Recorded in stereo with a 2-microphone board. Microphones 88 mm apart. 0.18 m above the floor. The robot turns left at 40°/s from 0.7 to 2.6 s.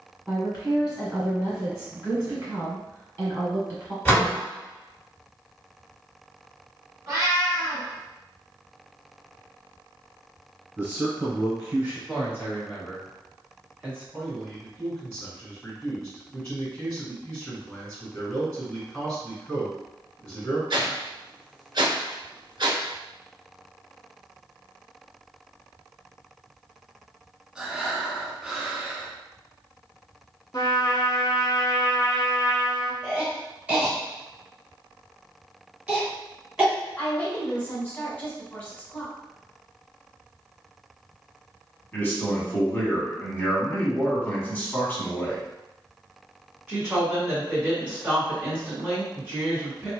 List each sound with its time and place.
0.3 s a woman speaking: 35° right, 1.9 m; by 4.0 s 110° right, 1.9 m
4.0 s a door slam: 20° left (ahead or behind), 1.5 m
7.1 s a cat meowing: 40° right (ahead or behind), 1.5 m
10.8 s a man speaking: 25° right (ahead or behind), 1.8 m
12.1 s a man speaking: 20° right (ahead or behind), 1.5 m
14.1 s a man speaking: 15° left (ahead or behind), 2.0 m
20.7 s a whoosh: 60° right (ahead or behind), 0.6 m
27.6 s breathing: 10° right (ahead or behind), 0.6 m
30.5 s a trumpet: 50° left (ahead or behind), 0.5 m
33.0 s a cough: 15° right (ahead or behind), 1.7 m
37.0 s a woman speaking: 15° left (ahead or behind), 1.3 m
41.9 s a man speaking: 20° left (ahead or behind), 1.1 m
46.7 s a woman speaking: 25° right (ahead or behind), 1.9 m